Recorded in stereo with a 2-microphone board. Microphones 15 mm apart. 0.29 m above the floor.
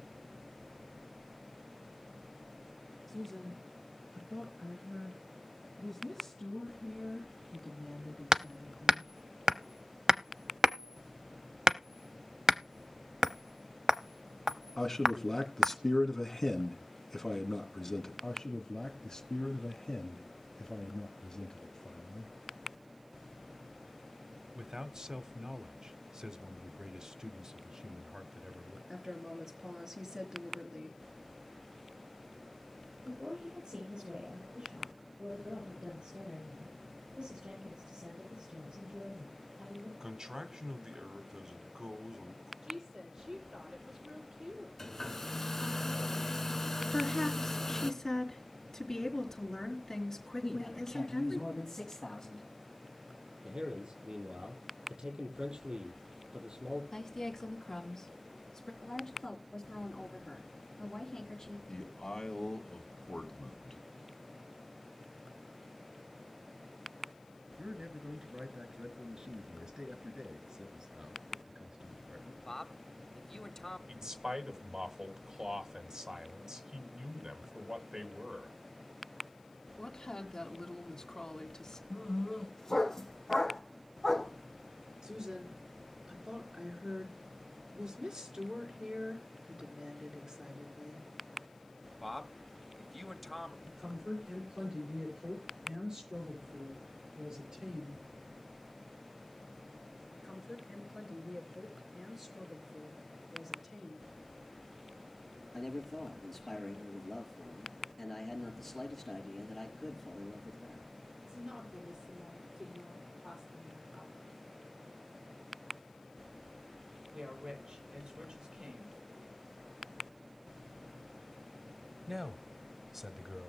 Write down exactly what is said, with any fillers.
Susan, I thought I heard, was Miss Stewart here? He demanded excitedly. I should have lacked the spirit of a hen if I had not resented. I should have lacked the spirit of a hen if I had not resented it finally. Without self-knowledge, says one of the greatest students of the human heart that ever lived. After a moment's pause, he said deliberately, before he had seen his way out of the shop, where the girl had done staring at him, Missus Jenkins descended the stairs and joined him, having the contraction of the earth as it goes on. She said she thought it was real cute. Perhaps, she said, to be able to learn things quickly isn't everything. We never more than six thousand. The herons, meanwhile, had taken French leave, but the small... Placed the eggs on the crumbs. A large cloak was thrown over her. Her white handkerchief... The Isle of Portland. You're never going to ride that dreadful machine of yours day after day, said Miss Tom, the costume department. Bob, if you and Tom... In spite of muffled cloth and silence, he knew them for what they were. What had that little Miss Crawley to say? Susan, I thought I heard... Was Miss Stewart here? He demanded excitedly. Bob, if you and Tom... Comfort and plenty he had hoped and struggled for was attained. Comfort and plenty he had hoped and struggled for was attained. I never thought of inspiring her with love for me, and I had not the slightest idea that I could fall in love with her. It's not bellissimo, figlio, pasta nella coppa. They are rich, as rich as kings. No, said the girl.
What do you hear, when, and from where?
3.1 s a woman speaking: 15° left (ahead or behind), 5.5 m; by 9.1 s 60° left (ahead or behind), 2.5 m
8.3 s hammering: 40° right (ahead or behind), 0.6 m
14.8 s a man speaking: 30° left (ahead or behind), 2.5 m
18.2 s a man speaking: 45° left (ahead or behind), 1.6 m
24.5 s a man speaking: 45° right (ahead or behind), 1.2 m
28.9 s a woman speaking: 30° right (ahead or behind), 4 m
33.0 s a woman speaking: 75° right (ahead or behind), 8 m
40.0 s a man speaking: 45° right (ahead or behind), 1.5 m
42.6 s a woman speaking: 35° right (ahead or behind), 7.5 m
44.8 s a hair dryer: 30° left (ahead or behind), 1.4 m
46.9 s a woman speaking: 35° left (ahead or behind), 4 m
50.4 s a man speaking: 40° left (ahead or behind), 2.5 m
53.4 s a man speaking: 75° right (ahead or behind), 5 m
56.9 s a woman speaking: 35° left (ahead or behind), 3 m
58.8 s a woman speaking: 40° left (ahead or behind), 3.5 m
61.7 s a man speaking: 55° left (ahead or behind), 2 m
67.6 s a man speaking: 55° right (ahead or behind), 2.5 m
72.5 s a man speaking: 35° left (ahead or behind), 1.1 m
73.9 s a man speaking: 40° right (ahead or behind), 2 m
79.8 s a woman speaking: 55° left (ahead or behind), 2 m
81.9 s a dog barking: 40° left (ahead or behind), 4.5 m
85.0 s a woman speaking: 45° right (ahead or behind), 4.5 m
92.0 s a man speaking: 10° left (ahead or behind), 1.4 m
93.7 s a woman speaking: 45° right (ahead or behind), 7 m
100.1 s a woman speaking: 10° right (ahead or behind), 5.5 m
105.5 s a man speaking: 20° left (ahead or behind), 5.5 m
111.2 s a woman speaking: 45° right (ahead or behind), 7 m
117.1 s a woman speaking: 55° right (ahead or behind), 6 m
122.1 s a man speaking: 20° right (ahead or behind), 1.0 m